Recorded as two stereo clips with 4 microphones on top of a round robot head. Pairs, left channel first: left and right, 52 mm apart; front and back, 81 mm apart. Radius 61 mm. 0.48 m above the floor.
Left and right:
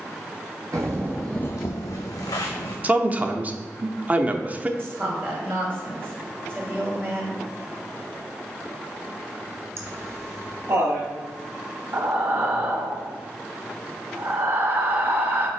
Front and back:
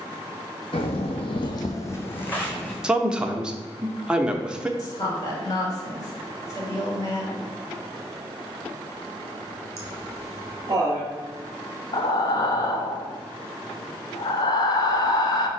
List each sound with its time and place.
0.7 s footsteps: 40° right, 1.0 m; by 2.7 s 75° left, 1.7 m
2.8 s a man speaking: 105° right, 0.7 m
4.8 s a woman speaking: 40° right, 2 m
9.8 s laughter: 120° right, 3 m
11.9 s breathing: 35° right, 0.6 m